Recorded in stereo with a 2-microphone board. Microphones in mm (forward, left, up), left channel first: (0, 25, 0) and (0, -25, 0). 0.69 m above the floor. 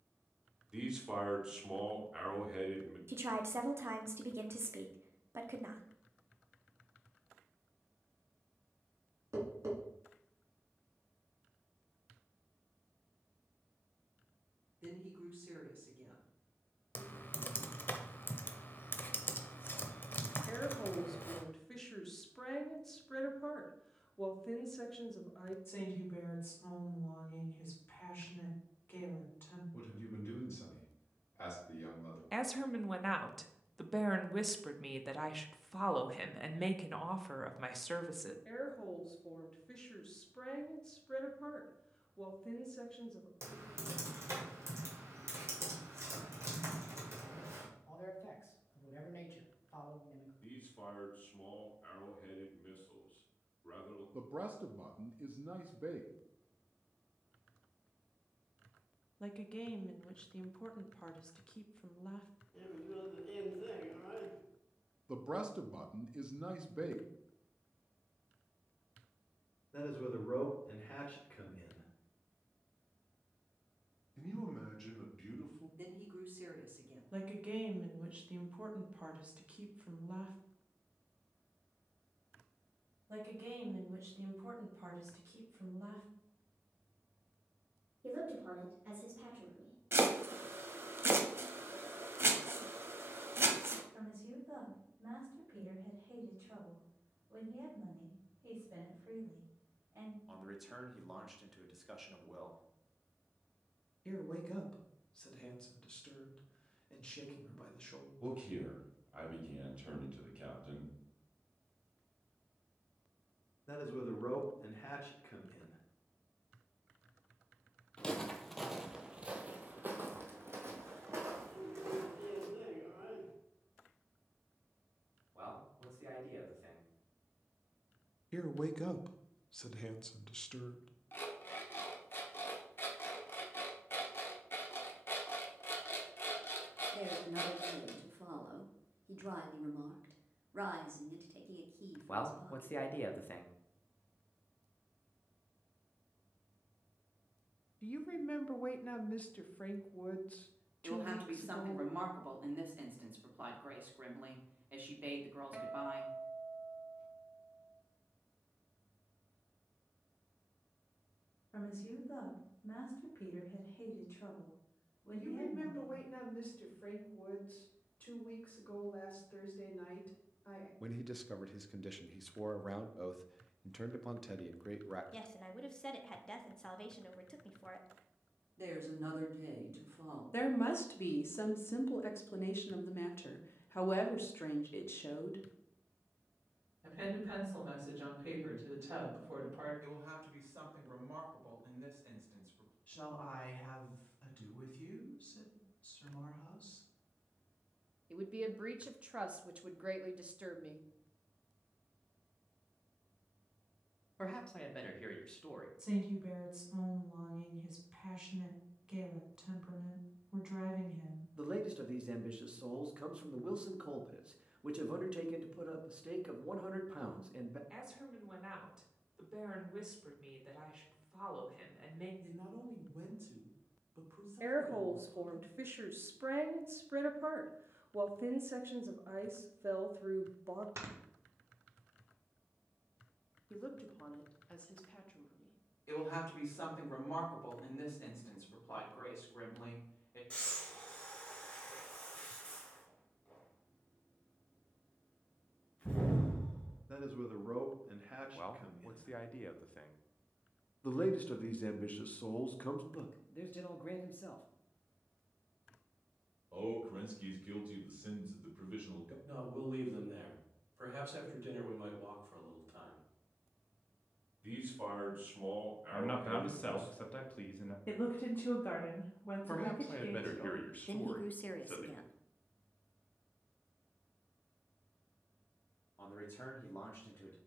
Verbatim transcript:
These fired small, arrow-headed... He tried several times to begin to speak, but could not. Then he grew serious again. Air holes formed, fissures sprang and spread apart, while thin sections of ice... Saint Hubert's own longing, his passionate Gaelic temper. What have you been doing, Sonny? Asked the young mother. As Hermann went out, the Baron whispered me that I should follow him and make an offer of my services. Air holes formed, fissures sprang and spread apart, while thin sections of... All their effects, of whatever nature, followed in... These fired small, arrow-headed missiles, rather... The breast of mutton is nice baked. Like a game in which the important part is to keep from laughing. Yeah, but you know the damn thing, all right? The breast of mutton is nice baked. That is where the rope and hatchet come in. Can you imagine a beautiful... Then he grew serious again. Like a game in which the important part is to keep from laughing. Like a game in which the important part is to keep from laughing. He looked upon it as his patrimony. From his youth up, Master Peter had hated trouble. When he had money, he spent it freely. And on the return, he launched into a discussion of will. Here, wake up, said Hansen, disturbed, and shaking her by the shoulder. Look here, I began, turning to the captain. That is where the rope and hatchet come in. Well, what's the idea of the thing? Here, wake up, said Hansen, disturbed. There's another thing to follow, he dryly remarked, rising and taking a key from Well, his pocket. What's the idea of the thing? Do you remember waiting on Mister Frank Woods? It will have to be something ago? remarkable in this instance, replied Grace grimly, as she bade the girls goodbye. From his youth up, Master Peter had hated trouble. When you remember money. waiting on Mister Frank Woods two weeks ago last Thursday night? I... When he discovered his condition, he swore a round oath and turned upon Teddy in great wrath. Yes, and I would have said it had death and salvation overtook me for it. There's another day to follow. There must be some simple explanation of the matter, however strange it showed. A pen and pencil message on paper to the tub before departing. It will have to be something remarkable in this instance. Shall I have ado with you, said Sir Marhaus? It would be a breach of trust which would greatly disturb me. Perhaps I had better hear your story. Saint Hubert's own longing, his passionate Gaelic temperament, were driving him. The latest of these ambitious souls comes from the Wilson coal pits, which have undertaken to put up a stake of one hundred pounds and... As Hermann went out, the Baron whispered me that I should follow him and make... They not only went to, but presented... Air holes formed, fissures sprang and spread apart, while thin sections of ice fell through bog... He looked upon it as his patrimony. It will have to be something remarkable in this instance, replied Grace grimly. It... That is where the rope and hatchet well, come in. What's the idea of the thing? The latest of these ambitious souls comes... Look, there's General Grant himself. Oh, Kerensky is guilty of the sins of the provisional... No, we'll leave them there. Perhaps after dinner we might walk for a little time. These fired small... I'm not bound to sell, except I please, and... It looked into a garden, went through... Perhaps I had better hear your story. Then he grew serious again. On the return, he launched into it.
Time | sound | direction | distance
0.7 | a man speaking | 15° right (ahead or behind) | 1.5 m
3.1 | a woman speaking | 60° right (ahead or behind) | 0.9 m
9.3 | tapping | 75° right (ahead or behind) | 2.5 m
14.8 | a woman speaking | 40° right (ahead or behind) | 1.8 m
16.9 | typing on a keyboard | 45° left (ahead or behind) | 0.6 m
20.5 | a woman speaking | 5° left (ahead or behind) | 1.2 m
25.6 | a woman speaking | 45° left (ahead or behind) | 2.5 m
29.7 | a man speaking | 60° left (ahead or behind) | 2.5 m
32.3 | a woman speaking | centre (ahead or behind) | 0.6 m
38.5 | a woman speaking | 10° left (ahead or behind) | 1.1 m
43.4 | typing on a keyboard | 70° right (ahead or behind) | 2 m
47.9 | a man speaking | 65° left (ahead or behind) | 2.5 m
50.4 | a man speaking | 35° left (ahead or behind) | 1.4 m
54.1 | a man speaking | 35° right (ahead or behind) | 0.6 m
59.2 | a woman speaking | 15° left (ahead or behind) | 0.6 m
62.5 | a man speaking | 10° left (ahead or behind) | 1.4 m
65.1 | a man speaking | 20° right (ahead or behind) | 0.6 m
69.7 | a man speaking | 30° left (ahead or behind) | 1.6 m
74.2 | a man speaking | centre (ahead or behind) | 1.0 m
75.8 | a woman speaking | 40° right (ahead or behind) | 1.6 m
77.1 | a woman speaking | 25° right (ahead or behind) | 1.3 m
83.1 | a woman speaking | 75° right (ahead or behind) | 3.5 m
88.0 | a woman speaking | 35° right (ahead or behind) | 2 m
89.9 | chopping | 55° right (ahead or behind) | 0.8 m
93.9 | a woman speaking | 65° right (ahead or behind) | 3.5 m
100.3 | a man speaking | 5° right (ahead or behind) | 1.1 m
104.0 | a man speaking | 15° left (ahead or behind) | 1.6 m
108.2 | a man speaking | 25° right (ahead or behind) | 2.5 m
113.7 | a man speaking | 60° left (ahead or behind) | 1.6 m
118.0 | footsteps | 20° left (ahead or behind) | 1.0 m
121.5 | a man speaking | 45° right (ahead or behind) | 1.3 m
125.3 | a man speaking | 75° right (ahead or behind) | 3 m
128.3 | a man speaking | 10° left (ahead or behind) | 0.5 m
131.1 | an alarm clock | 50° left (ahead or behind) | 1.0 m
136.9 | a woman speaking | 55° right (ahead or behind) | 1.2 m
142.1 | a man speaking | 40° left (ahead or behind) | 0.7 m
147.8 | a woman speaking | 25° left (ahead or behind) | 0.7 m
150.8 | a woman speaking | 40° right (ahead or behind) | 1.4 m
155.5 | a guitar | 20° right (ahead or behind) | 0.7 m
161.5 | a woman speaking | 60° left (ahead or behind) | 1.6 m
165.1 | a woman speaking | 35° left (ahead or behind) | 3 m
170.8 | a man speaking | centre (ahead or behind) | 0.5 m
175.1 | a woman speaking | 10° left (ahead or behind) | 0.8 m
178.6 | a woman speaking | 65° right (ahead or behind) | 1.7 m
180.3 | a woman speaking | 55° left (ahead or behind) | 0.9 m
186.8 | a woman speaking | 65° right (ahead or behind) | 3.5 m
189.8 | a woman speaking | 70° right (ahead or behind) | 3 m
192.9 | a woman speaking | 30° left (ahead or behind) | 3 m
198.1 | a woman speaking | 25° right (ahead or behind) | 0.6 m
204.2 | a man speaking | 20° left (ahead or behind) | 1.0 m
205.8 | a woman speaking | 15° right (ahead or behind) | 2.5 m
211.4 | a man speaking | 20° right (ahead or behind) | 0.9 m
217.7 | a woman speaking | 15° right (ahead or behind) | 2 m
222.2 | a woman speaking | 50° right (ahead or behind) | 1.7 m
224.4 | a woman speaking | 55° right (ahead or behind) | 0.8 m
230.8 | snoring | 75° right (ahead or behind) | 1.1 m
233.5 | a woman speaking | 25° left (ahead or behind) | 0.9 m
235.9 | a woman speaking | 70° left (ahead or behind) | 2.0 m
240.3 | breathing | 25° left (ahead or behind) | 2.5 m
246.9 | a man speaking | 25° right (ahead or behind) | 1.0 m
248.3 | a man speaking | 25° left (ahead or behind) | 0.6 m
250.8 | a man speaking | 30° left (ahead or behind) | 0.7 m
252.9 | a man speaking | 35° left (ahead or behind) | 0.5 m
256.5 | a man speaking | 30° right (ahead or behind) | 2.5 m
259.2 | a man speaking | 65° right (ahead or behind) | 3.5 m
264.4 | a man speaking | 40° right (ahead or behind) | 3.5 m
265.9 | a man speaking | 25° left (ahead or behind) | 0.9 m
267.9 | a woman speaking | 40° left (ahead or behind) | 0.8 m
269.5 | a man speaking | 30° left (ahead or behind) | 1.0 m
270.9 | a woman speaking | 35° left (ahead or behind) | 0.6 m
276.0 | a man speaking | 55° left (ahead or behind) | 1.0 m